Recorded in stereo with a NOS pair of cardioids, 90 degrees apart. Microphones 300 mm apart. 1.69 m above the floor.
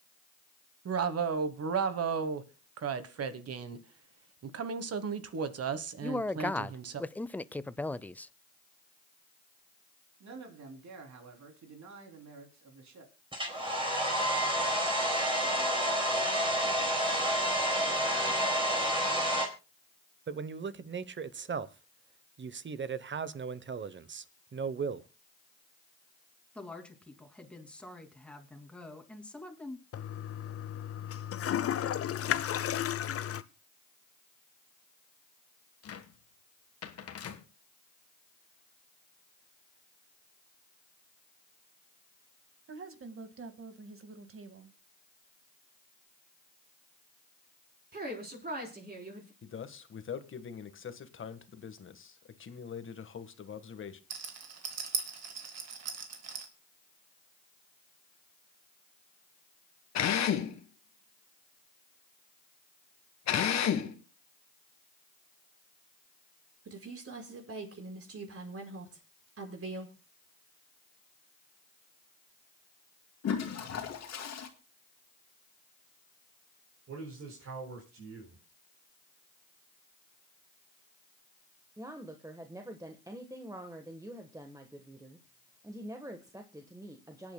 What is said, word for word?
"Bravo! Bravo!" cried Fred again, and coming suddenly towards us and You are a god, himself... with infinite capabilities. None of them dare, however, to deny the merits of the ship. But when you look at nature itself, you see that it has no intelligence, no will. The larger people had been sorry to have them go, and some of them... Her husband looked up over his little table. Perry was surprised to hear you have... He thus, without giving an excessive time to the business, accumulated a host of observations. Put a few slices of bacon in the stew pan when hot. Add the veal. What is this cow worth to you? The onlooker had never done anything wronger than you have done, my good readers, and he never expected to meet a giant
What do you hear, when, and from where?
0.8 s a woman speaking: 50° right, 1.4 m
6.0 s a man speaking: 5° left, 0.6 m
10.2 s a man speaking: 65° right, 3.5 m
13.3 s a hair dryer: 15° right, 4.5 m
20.3 s a man speaking: 40° right, 1.0 m
26.6 s a woman speaking: 5° left, 2.5 m
29.9 s a toilet flushing: 50° left, 0.7 m
35.8 s a cupboard door: 50° left, 1.5 m
42.7 s a woman speaking: 45° right, 1.9 m
47.9 s a woman speaking: 30° right, 4 m
49.4 s a man speaking: 40° left, 1.6 m
54.1 s a rattle: 55° right, 2 m
60.0 s a drill: 60° left, 1.5 m
66.7 s a woman speaking: 50° right, 5.5 m
73.2 s a toilet flushing: 55° left, 2.5 m
76.9 s a man speaking: 55° right, 5 m
81.8 s a woman speaking: 10° right, 1.3 m